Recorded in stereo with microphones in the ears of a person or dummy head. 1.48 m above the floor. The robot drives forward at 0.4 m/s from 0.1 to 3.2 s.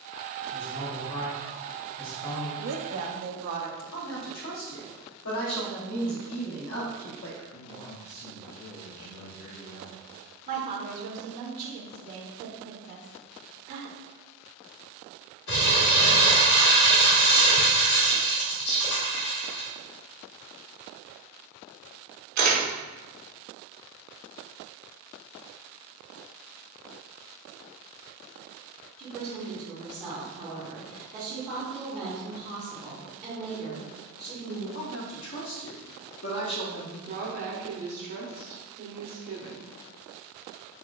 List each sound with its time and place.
0.5 s a man speaking: 70° left (ahead or behind), 1.9 m; by 2.5 s 50° left (ahead or behind), 2.5 m
2.6 s a woman speaking: 65° right (ahead or behind), 0.5 m; by 3.8 s 45° right (ahead or behind), 0.7 m
3.9 s a woman speaking: 80° left, 1.2 m
7.5 s a man speaking: 65° left (ahead or behind), 0.8 m
10.5 s a woman speaking: 50° right (ahead or behind), 0.5 m
15.5 s crumpling: 75° left (ahead or behind), 1.1 m
22.4 s a camera shutter: 50° right (ahead or behind), 1.4 m
29.0 s a woman speaking: 20° right (ahead or behind), 1.9 m
34.8 s a woman speaking: 65° left (ahead or behind), 0.8 m
37.1 s a woman speaking: 45° right (ahead or behind), 1.6 m